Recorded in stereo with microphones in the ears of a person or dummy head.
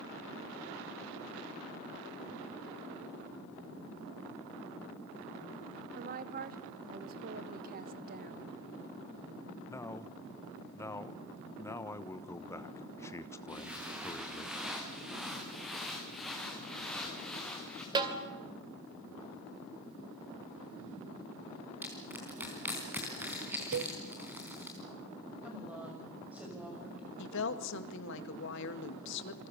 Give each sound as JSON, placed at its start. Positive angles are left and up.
{"t": 6.0, "sound": "a woman speaking", "side_deg": -40, "distance_m": 0.7}
{"t": 9.7, "sound": "a man speaking", "side_deg": 15, "distance_m": 1.1}
{"t": 13.5, "sound": "footsteps", "side_deg": -5, "distance_m": 3.0}
{"t": 17.9, "sound": "a snare drum", "side_deg": -25, "distance_m": 3.0}
{"t": 21.8, "sound": "crushing", "side_deg": -10, "distance_m": 4.0}
{"t": 23.7, "sound": "a cowbell", "side_deg": -60, "distance_m": 1.1}
{"t": 25.4, "sound": "a woman speaking", "side_deg": -5, "distance_m": 6.0}
{"t": 27.2, "sound": "a woman speaking", "side_deg": 60, "distance_m": 1.9}